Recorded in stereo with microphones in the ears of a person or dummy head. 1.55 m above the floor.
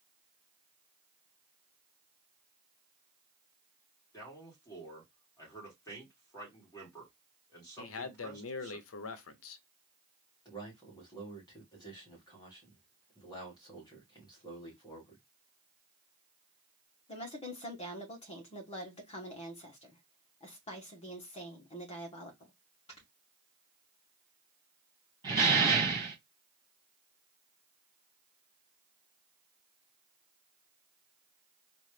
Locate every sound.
4.1 s a man speaking: 15° left (ahead or behind), 2.5 m
7.8 s a man speaking: 80° left, 0.6 m
10.4 s a man speaking: 20° left (ahead or behind), 1.7 m
17.1 s a woman speaking: 30° left (ahead or behind), 1.2 m
22.9 s snoring: 30° left (ahead or behind), 2.5 m
25.2 s a door slam: 20° right (ahead or behind), 1.8 m